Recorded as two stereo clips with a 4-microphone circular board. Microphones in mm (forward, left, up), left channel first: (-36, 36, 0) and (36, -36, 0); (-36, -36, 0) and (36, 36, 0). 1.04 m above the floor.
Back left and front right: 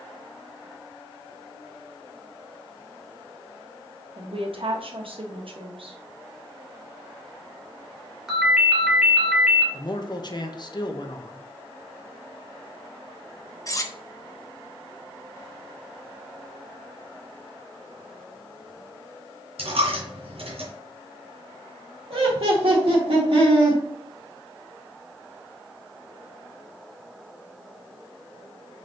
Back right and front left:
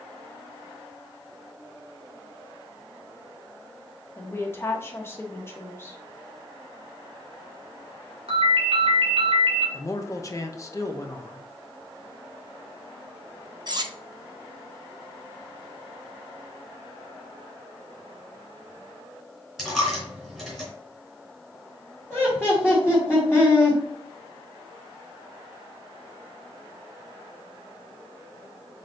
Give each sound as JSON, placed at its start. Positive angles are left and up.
{"t": 4.2, "sound": "a woman speaking", "azimuth_deg": -70, "distance_m": 1.1}
{"t": 8.3, "sound": "a ringtone", "azimuth_deg": 35, "distance_m": 1.9}
{"t": 9.7, "sound": "a man speaking", "azimuth_deg": 170, "distance_m": 0.7}
{"t": 13.7, "sound": "cutlery clinking", "azimuth_deg": 85, "distance_m": 0.6}
{"t": 19.6, "sound": "a dropped coin", "azimuth_deg": -40, "distance_m": 2.5}
{"t": 22.1, "sound": "laughter", "azimuth_deg": -40, "distance_m": 1.8}